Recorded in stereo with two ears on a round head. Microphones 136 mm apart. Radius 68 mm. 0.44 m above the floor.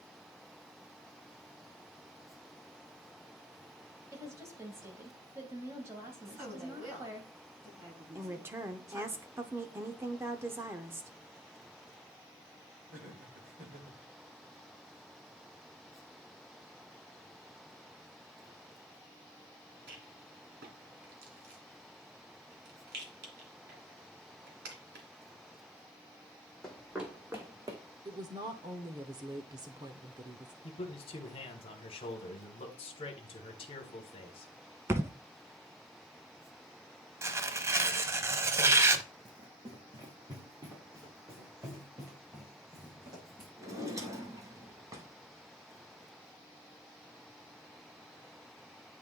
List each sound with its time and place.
4.1 s a woman speaking: 20° right (ahead or behind), 2.0 m
6.2 s a woman speaking: 20° right (ahead or behind), 5.5 m
8.2 s a woman speaking: 15° right (ahead or behind), 0.7 m
12.9 s laughter: 60° right (ahead or behind), 1.9 m
19.9 s a rattle: 75° right (ahead or behind), 2.5 m
26.6 s running footsteps: 5° left (ahead or behind), 1.3 m; by 27.8 s 30° right (ahead or behind), 1.5 m
28.1 s a woman speaking: 25° right (ahead or behind), 0.8 m
30.6 s a man speaking: 35° left (ahead or behind), 1.6 m
34.9 s a thud: 20° right (ahead or behind), 0.7 m
37.2 s tearing paper: 20° right (ahead or behind), 0.5 m
39.2 s running footsteps: 30° right (ahead or behind), 1.7 m; by 43.5 s 20° right (ahead or behind), 7 m
43.6 s a drawer: 25° right (ahead or behind), 1.5 m